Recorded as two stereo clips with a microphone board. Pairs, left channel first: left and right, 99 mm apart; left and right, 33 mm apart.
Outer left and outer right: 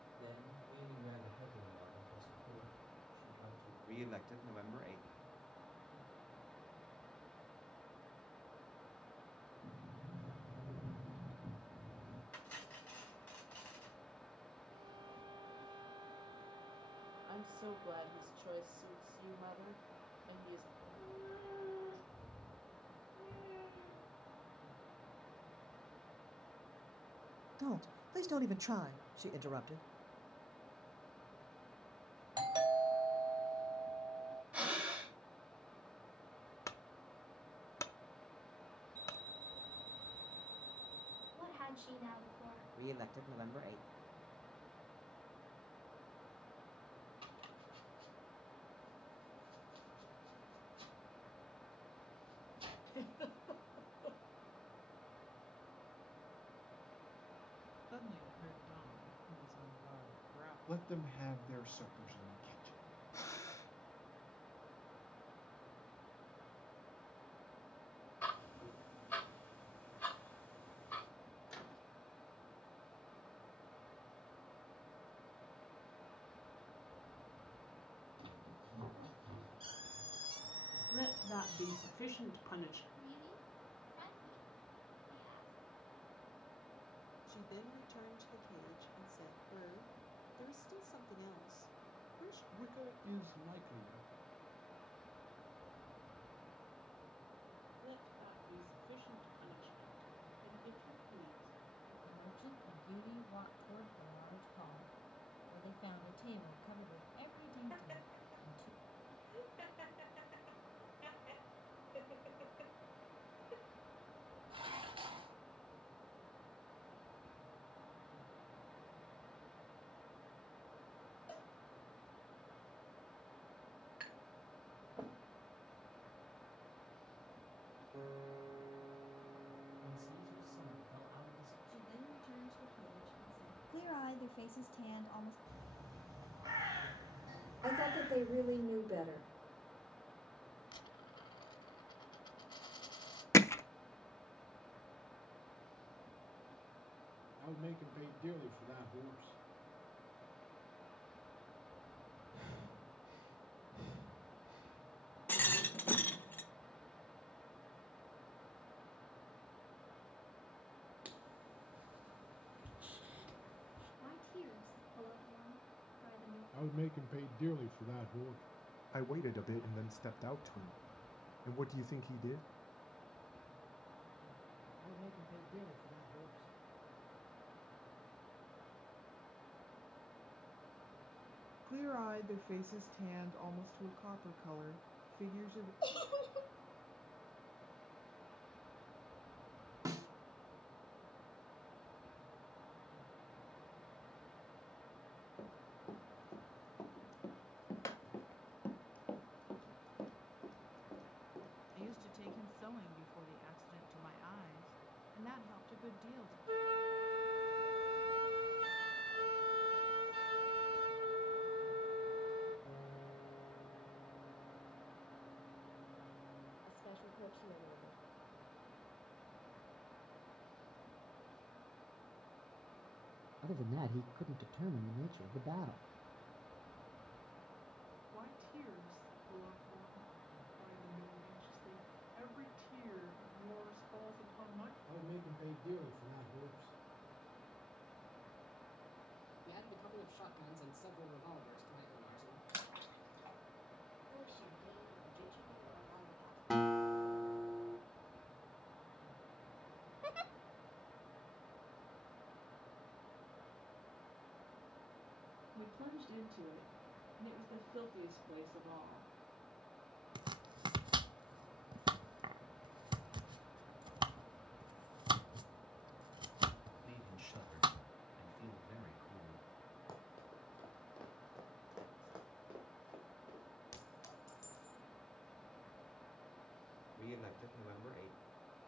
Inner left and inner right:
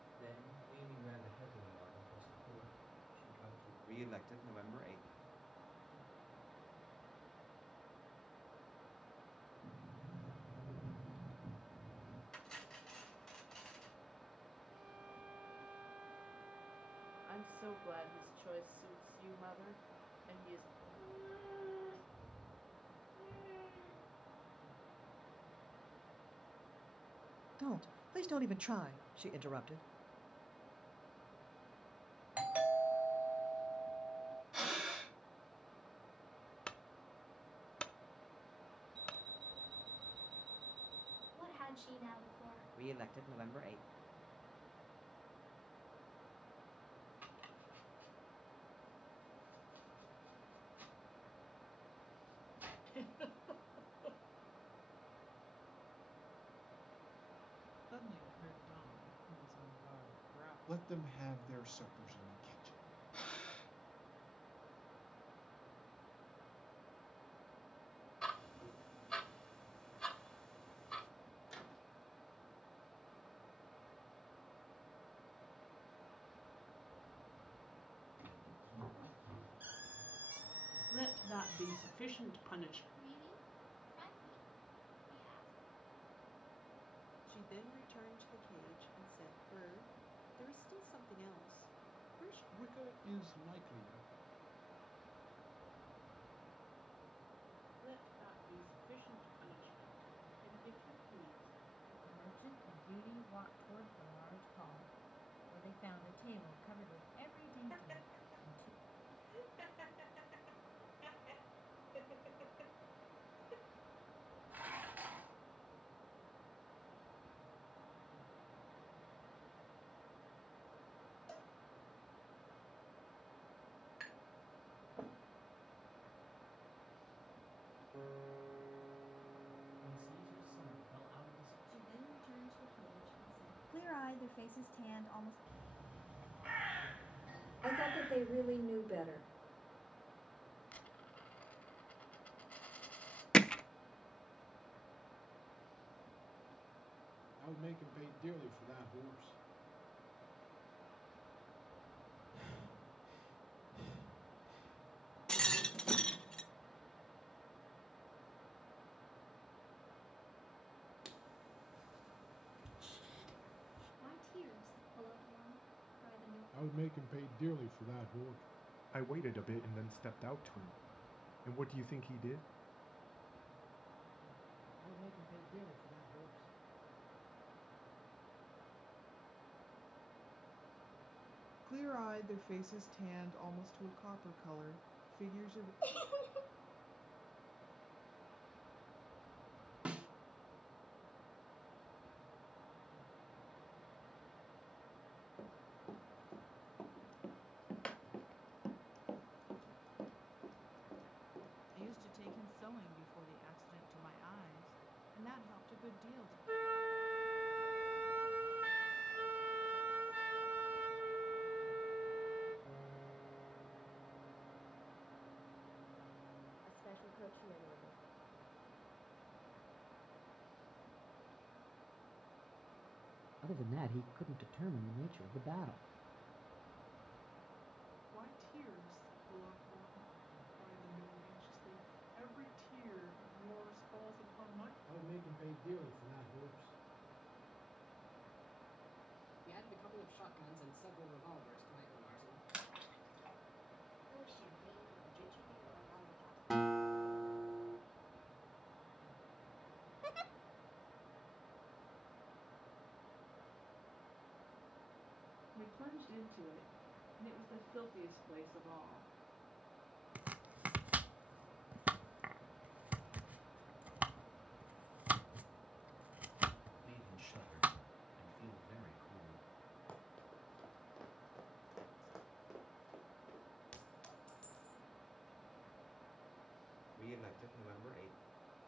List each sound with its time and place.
0.2 s a man speaking: 55° right (ahead or behind), 3.5 m; by 3.8 s 40° right (ahead or behind), 5.5 m
3.9 s a man speaking: 5° right (ahead or behind), 1.5 m
9.6 s a sliding door: 20° right (ahead or behind), 2.5 m
12.3 s cutlery clinking: 15° left (ahead or behind), 4 m
14.7 s a violin: 55° right (ahead or behind), 1.1 m
17.3 s a woman speaking: 50° right (ahead or behind), 1.8 m
20.7 s a cat meowing: 25° left (ahead or behind), 2.5 m
27.6 s a man speaking: 35° right (ahead or behind), 0.8 m
32.4 s a doorbell: 50° right (ahead or behind), 3.5 m
34.5 s breathing: 15° right (ahead or behind), 2.5 m
36.7 s a clunk: 35° left (ahead or behind), 0.7 m
39.0 s an alarm clock: 30° left (ahead or behind), 1.6 m
41.4 s a woman speaking: 15° right (ahead or behind), 3.5 m
42.8 s a man speaking: 35° right (ahead or behind), 1.1 m
47.2 s chopping: 65° right (ahead or behind), 2.5 m
52.9 s a giggle: 30° left (ahead or behind), 1.5 m
57.9 s a woman speaking: centre (ahead or behind), 1.3 m
60.7 s a man speaking: 15° left (ahead or behind), 1.3 m
63.1 s breathing: 30° left (ahead or behind), 0.6 m
68.2 s ticking: 15° left (ahead or behind), 2.5 m
71.5 s a microwave: 5° left (ahead or behind), 2 m
78.2 s a squeak: 65° right (ahead or behind), 1.9 m
80.9 s a woman speaking: 30° left (ahead or behind), 1.9 m
82.9 s a woman speaking: 15° left (ahead or behind), 5 m
87.3 s a woman speaking: 40° left (ahead or behind), 1.4 m
92.5 s a man speaking: 25° right (ahead or behind), 1.1 m
97.8 s a woman speaking: 75° right (ahead or behind), 2.5 m
102.0 s a woman speaking: 60° left (ahead or behind), 1.3 m
107.7 s laughter: 5° left (ahead or behind), 5 m
114.5 s dishes clattering: 65° right (ahead or behind), 0.9 m
121.3 s a cowbell: 20° left (ahead or behind), 2.5 m
124.0 s tapping: 10° right (ahead or behind), 5 m
127.9 s a piano: 30° right (ahead or behind), 1.4 m
129.8 s a man speaking: 35° right (ahead or behind), 5.5 m
131.7 s a woman speaking: 5° left (ahead or behind), 1.9 m
133.7 s a woman speaking: 70° left (ahead or behind), 1.2 m
135.5 s a bird: 40° right (ahead or behind), 5.5 m
137.6 s a woman speaking: 35° right (ahead or behind), 4 m
140.7 s a dropped coin: 50° left (ahead or behind), 1.1 m
143.3 s hammering: 30° left (ahead or behind), 0.6 m
147.4 s a man speaking: 20° right (ahead or behind), 2 m
152.3 s breathing: 10° right (ahead or behind), 5 m
155.3 s a rattle: 20° left (ahead or behind), 0.7 m
161.1 s writing: 15° right (ahead or behind), 1.7 m
164.0 s a woman speaking: 15° left (ahead or behind), 3 m
166.5 s a man speaking: 10° left (ahead or behind), 0.6 m
168.9 s a man speaking: 40° left (ahead or behind), 0.7 m
174.8 s a man speaking: 5° right (ahead or behind), 1.1 m
181.7 s a woman speaking: 20° right (ahead or behind), 0.8 m
185.8 s a giggle: 55° left (ahead or behind), 1.5 m
189.8 s a snare drum: 35° right (ahead or behind), 1.1 m
195.4 s running footsteps: 25° left (ahead or behind), 2 m; by 202.4 s 5° right (ahead or behind), 3.5 m
201.7 s a woman speaking: 5° right (ahead or behind), 1.0 m
206.5 s a flute: 65° right (ahead or behind), 2.5 m
212.7 s a piano: 45° left (ahead or behind), 1.4 m
216.7 s a woman speaking: 65° left (ahead or behind), 1.1 m
223.4 s a man speaking: 45° right (ahead or behind), 0.7 m
228.1 s a woman speaking: 15° right (ahead or behind), 2 m
234.9 s a man speaking: 30° right (ahead or behind), 2.5 m
239.4 s a man speaking: 35° left (ahead or behind), 1.6 m
242.5 s a splash: 25° right (ahead or behind), 3.5 m
244.1 s a woman speaking: 25° right (ahead or behind), 5.5 m
246.5 s a guitar: centre (ahead or behind), 1.4 m
250.0 s a giggle: 10° right (ahead or behind), 0.7 m
255.6 s a woman speaking: 75° right (ahead or behind), 2.5 m
260.1 s chopping: 55° right (ahead or behind), 0.5 m
266.8 s a man speaking: 5° right (ahead or behind), 2.5 m
269.9 s running footsteps: 45° left (ahead or behind), 1.9 m; by 273.4 s 20° right (ahead or behind), 4.5 m
273.7 s a clink: 35° left (ahead or behind), 2.5 m
277.0 s a man speaking: 15° left (ahead or behind), 3 m